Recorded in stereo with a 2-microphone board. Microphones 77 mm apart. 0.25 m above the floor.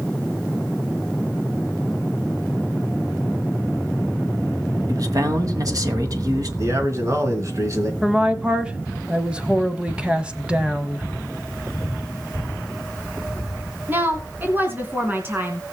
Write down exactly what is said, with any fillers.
It was found necessary to use the average in all industries. And they For my part, I was horribly cast down. No, it was before my time.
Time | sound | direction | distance
4.9 | a man speaking | 50° right (ahead or behind) | 2 m
6.6 | a man speaking | 40° right (ahead or behind) | 3 m
8.0 | a woman speaking | 15° right (ahead or behind) | 1.2 m
13.9 | a woman speaking | 25° right (ahead or behind) | 2.5 m